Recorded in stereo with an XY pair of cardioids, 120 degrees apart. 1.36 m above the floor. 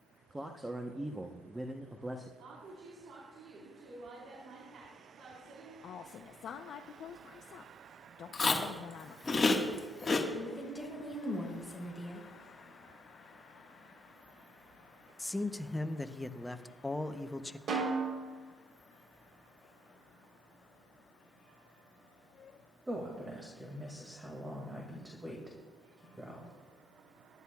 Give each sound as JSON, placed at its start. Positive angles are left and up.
{"t": 0.3, "sound": "a man speaking", "azimuth_deg": -10, "distance_m": 0.9}
{"t": 2.4, "sound": "a woman speaking", "azimuth_deg": -55, "distance_m": 4.0}
{"t": 5.8, "sound": "a woman speaking", "azimuth_deg": 60, "distance_m": 0.6}
{"t": 8.3, "sound": "chewing", "azimuth_deg": 25, "distance_m": 1.6}
{"t": 10.3, "sound": "a woman speaking", "azimuth_deg": 0, "distance_m": 3.0}
{"t": 15.2, "sound": "a man speaking", "azimuth_deg": 15, "distance_m": 0.7}
{"t": 17.7, "sound": "a snare drum", "azimuth_deg": -50, "distance_m": 3.5}
{"t": 22.9, "sound": "a woman speaking", "azimuth_deg": -10, "distance_m": 2.0}